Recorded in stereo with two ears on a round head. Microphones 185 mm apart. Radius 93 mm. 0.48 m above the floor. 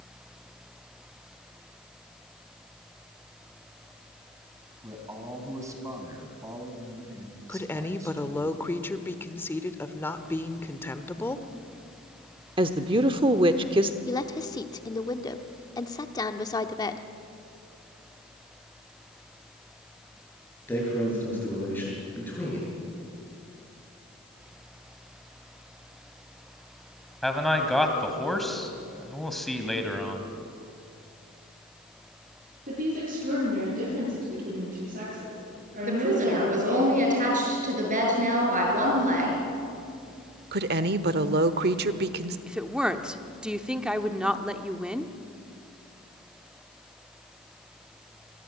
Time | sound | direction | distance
4.8 | a man speaking | 15° right (ahead or behind) | 4 m
7.5 | a woman speaking | 10° left (ahead or behind) | 1.1 m
12.6 | a woman speaking | 25° right (ahead or behind) | 0.9 m
14.1 | a woman speaking | 20° left (ahead or behind) | 1.0 m
20.7 | a man speaking | 10° left (ahead or behind) | 9 m
27.2 | a man speaking | centre (ahead or behind) | 2.5 m
32.7 | a woman speaking | 40° right (ahead or behind) | 9 m
35.8 | a woman speaking | 40° right (ahead or behind) | 7 m
40.5 | a woman speaking | 50° right (ahead or behind) | 1.1 m
42.5 | a woman speaking | 5° right (ahead or behind) | 1.1 m